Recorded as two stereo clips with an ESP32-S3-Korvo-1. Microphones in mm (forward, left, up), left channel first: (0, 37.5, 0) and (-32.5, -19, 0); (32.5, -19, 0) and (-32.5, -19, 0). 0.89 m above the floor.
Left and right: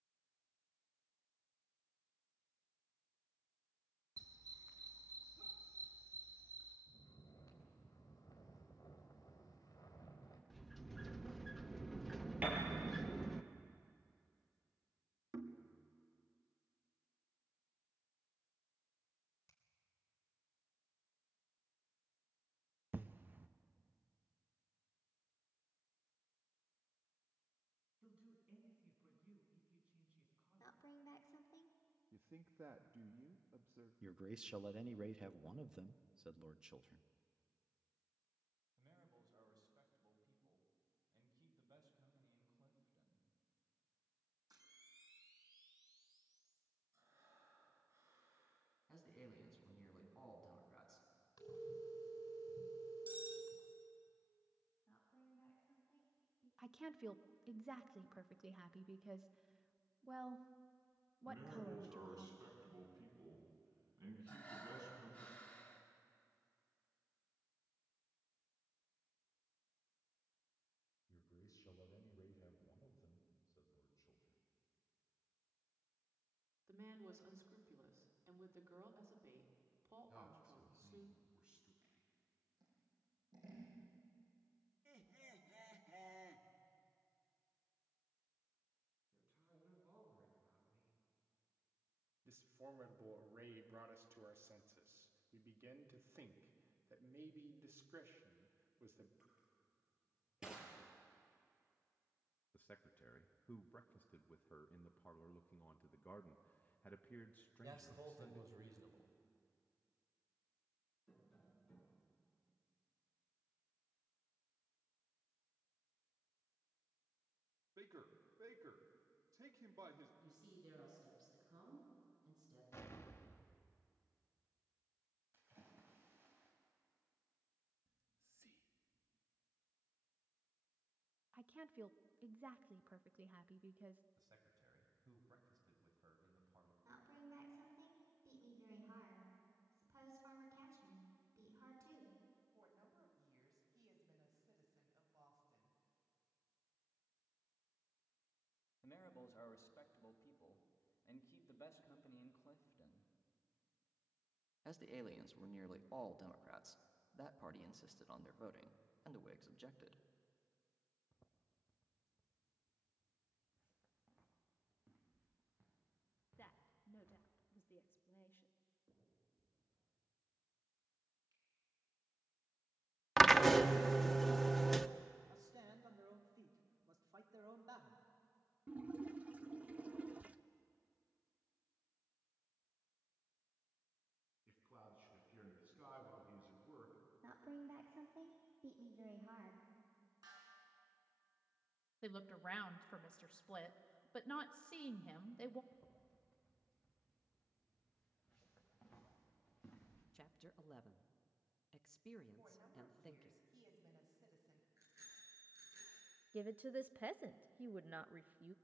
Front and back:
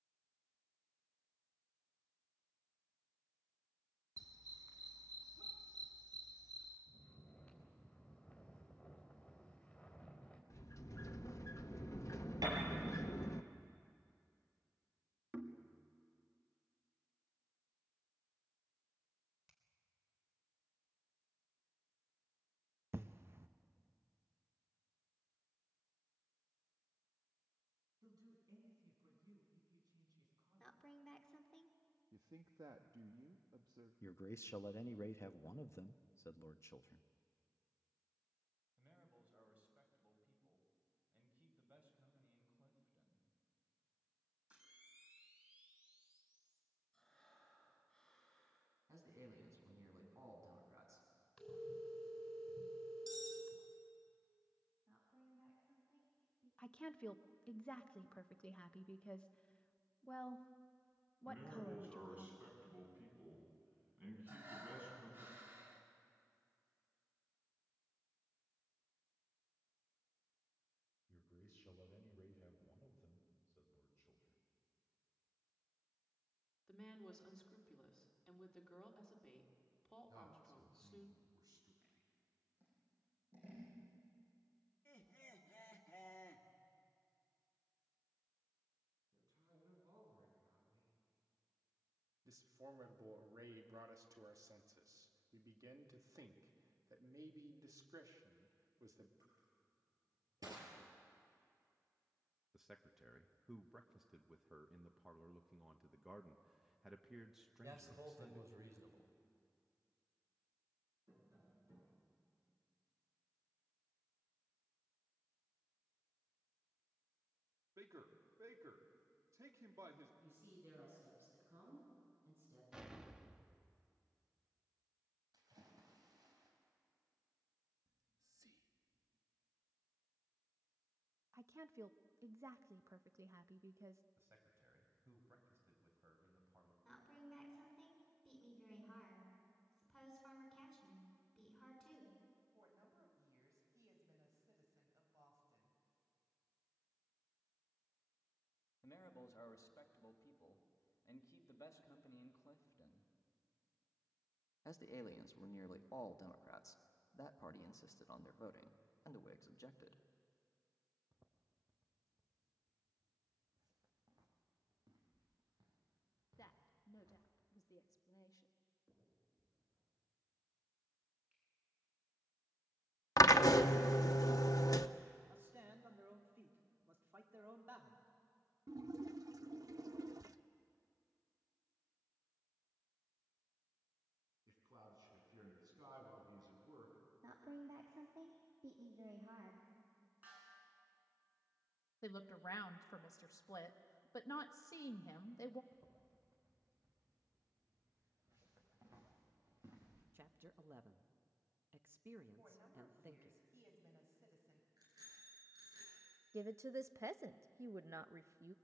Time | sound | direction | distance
4.2 | a dog barking | 150° right | 3 m
6.9 | snoring | 75° left | 4 m
10.5 | a sliding door | 30° right | 0.8 m
12.4 | a piano | 175° left | 4.5 m
15.3 | knocking | 120° right | 1.6 m
19.5 | a finger snap | 100° left | 3.5 m
22.9 | an explosion | 160° right | 0.8 m
28.0 | a man speaking | 170° left | 7 m
30.6 | a woman speaking | 80° left | 1.9 m
32.1 | a woman speaking | 170° right | 0.9 m
34.0 | a man speaking | 45° right | 0.7 m
38.8 | a man speaking | 115° right | 4 m
44.5 | a camera shutter | 110° right | 4 m
46.9 | breathing | 80° right | 7 m
48.9 | a man speaking | 145° left | 6.5 m
51.4 | a phone ringing | 85° left | 6 m
53.1 | cutlery clinking | 175° left | 3 m
54.9 | a woman speaking | 135° left | 6.5 m
56.6 | a woman speaking | 50° right | 0.9 m
61.3 | a man speaking | 115° right | 7 m
64.3 | breathing | 125° left | 2.5 m
71.1 | a man speaking | 75° left | 2.5 m
76.7 | a woman speaking | 80° right | 2.5 m
80.1 | a man speaking | 165° left | 5.5 m
81.8 | scissors | 120° right | 9 m
84.8 | laughter | 70° right | 2 m
89.1 | a man speaking | straight behind | 9 m
92.2 | a man speaking | 165° right | 1.9 m
99.2 | crushing | 160° left | 5 m
102.5 | a man speaking | 100° left | 1.0 m
107.6 | a man speaking | 140° right | 3.5 m
111.1 | tapping | 155° left | 9 m
117.8 | a man speaking | 145° right | 1.9 m
120.2 | a woman speaking | 125° right | 9.5 m
122.7 | an explosion | 105° left | 1.3 m
125.3 | a splash | 175° right | 4.5 m
127.9 | whispering | 165° right | 1.1 m
131.3 | a woman speaking | 175° right | 0.8 m
134.2 | a man speaking | 125° right | 4.5 m
136.8 | a woman speaking | 90° right | 7.5 m
142.5 | a woman speaking | 140° right | 5 m
148.8 | a man speaking | 25° left | 1.7 m
154.7 | a man speaking | 30° right | 1.0 m
161.1 | footsteps | 115° left | 1.9 m
166.4 | a woman speaking | 10° left | 1.2 m
168.9 | a finger snap | 105° right | 8.5 m
173.2 | a drill | 25° right | 0.7 m
175.2 | a man speaking | 125° right | 1.9 m
178.7 | a splash | 175° left | 0.7 m
184.5 | a man speaking | 170° left | 7 m
187.2 | a woman speaking | 165° right | 1.8 m
190.2 | a snare drum | 115° right | 7 m
192.0 | a woman speaking | 10° right | 1.1 m
195.7 | footsteps | 145° left | 8.5 m
200.1 | a man speaking | 140° left | 0.9 m
202.4 | a woman speaking | 130° right | 4.5 m
204.8 | a bicycle bell | 160° right | 8 m
206.3 | a woman speaking | 175° right | 0.6 m